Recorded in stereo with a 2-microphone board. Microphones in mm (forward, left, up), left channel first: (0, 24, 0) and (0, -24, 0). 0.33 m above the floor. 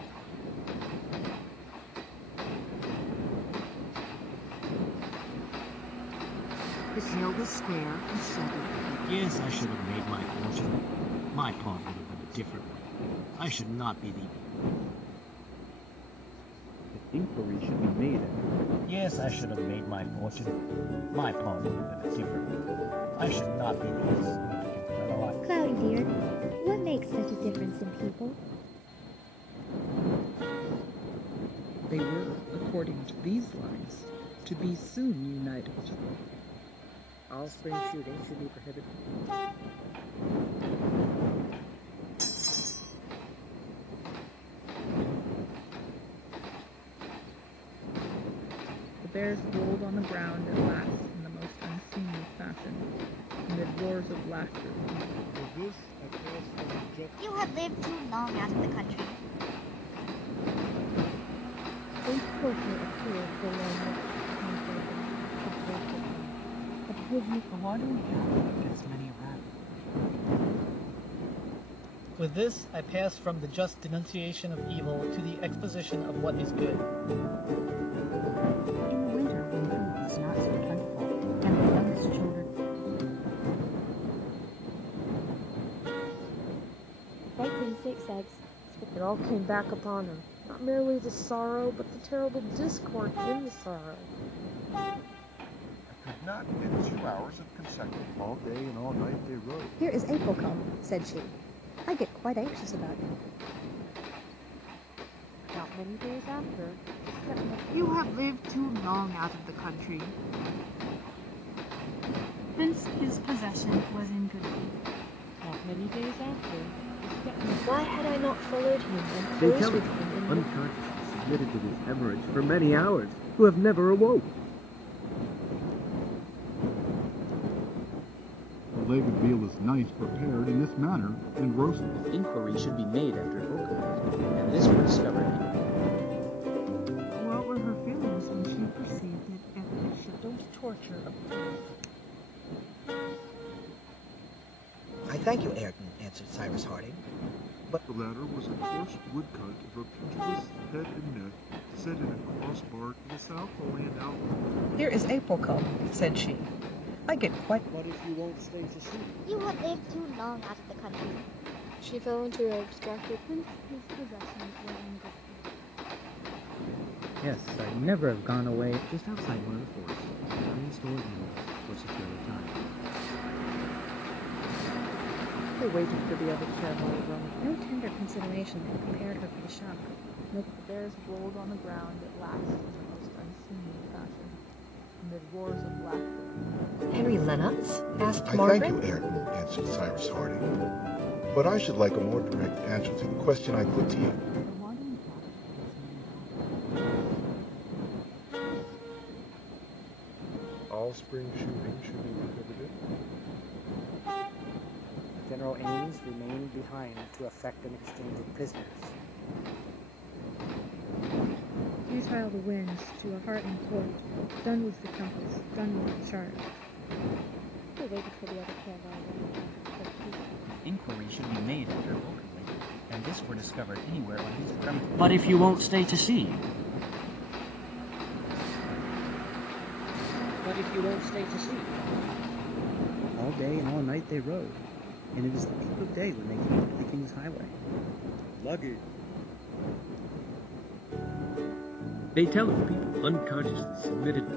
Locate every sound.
7.0 s a woman speaking: 60° left (ahead or behind); by 9.0 s 25° left (ahead or behind)
9.1 s a man speaking: 10° left (ahead or behind)
16.9 s a man speaking: 30° left (ahead or behind)
18.9 s a man speaking: 45° left (ahead or behind)
25.4 s a woman speaking: 20° right (ahead or behind)
31.9 s a woman speaking: 10° left (ahead or behind)
37.3 s a man speaking: 75° left (ahead or behind)
42.2 s a bell: 70° right (ahead or behind)
49.0 s a woman speaking: 40° right (ahead or behind)
55.4 s a man speaking: 65° left (ahead or behind)
57.2 s a woman speaking: 5° left (ahead or behind)
62.1 s a woman speaking: 30° left (ahead or behind)
67.5 s a woman speaking: 25° left (ahead or behind)
72.2 s a man speaking: 25° right (ahead or behind)
78.9 s a woman speaking: 45° right (ahead or behind)
87.4 s a woman speaking: centre (ahead or behind)
89.0 s a woman speaking: 20° right (ahead or behind)
95.9 s a man speaking: 55° left (ahead or behind)
98.2 s a man speaking: 75° left (ahead or behind)
99.8 s a woman speaking: centre (ahead or behind)
105.5 s a woman speaking: 35° right (ahead or behind)
107.7 s a woman speaking: 70° right (ahead or behind)
112.6 s a woman speaking: 50° right (ahead or behind)
115.4 s a woman speaking: 25° left (ahead or behind)
117.7 s a woman speaking: 10° left (ahead or behind)
119.4 s a man speaking: 65° left (ahead or behind)
128.8 s a man speaking: 30° right (ahead or behind)
131.9 s a man speaking: 10° left (ahead or behind)
137.1 s a woman speaking: 50° left (ahead or behind)
140.2 s a woman speaking: 35° left (ahead or behind)
141.8 s a finger snap: 75° right (ahead or behind)
145.1 s a man speaking: 10° right (ahead or behind)
147.9 s a man speaking: 5° left (ahead or behind)
153.0 s a man speaking: 60° right (ahead or behind)
154.8 s a woman speaking: 10° left (ahead or behind)
157.7 s a man speaking: 80° right
159.3 s a woman speaking: 15° right (ahead or behind)
161.8 s a woman speaking: 5° left (ahead or behind)
163.3 s a woman speaking: centre (ahead or behind)
167.2 s a man speaking: 60° right (ahead or behind)
168.9 s a man speaking: 10° left (ahead or behind)
175.6 s a woman speaking: 30° left (ahead or behind)
177.4 s a woman speaking: 10° right (ahead or behind)
180.6 s a woman speaking: 10° right (ahead or behind)
186.9 s a woman speaking: 25° right (ahead or behind)
188.3 s a man speaking: 20° left (ahead or behind)
194.5 s a woman speaking: 25° right (ahead or behind)
200.7 s a man speaking: 25° left (ahead or behind)
205.3 s a man speaking: 65° left (ahead or behind)
211.9 s a woman speaking: 65° right (ahead or behind)
217.8 s a woman speaking: 25° left (ahead or behind)
220.5 s a man speaking: 45° right (ahead or behind)
225.0 s a man speaking: 40° right (ahead or behind)
230.4 s a man speaking: 20° right (ahead or behind)
233.2 s a man speaking: 75° right (ahead or behind)
238.3 s a man speaking: 60° left (ahead or behind)
242.2 s a man speaking: 25° left (ahead or behind)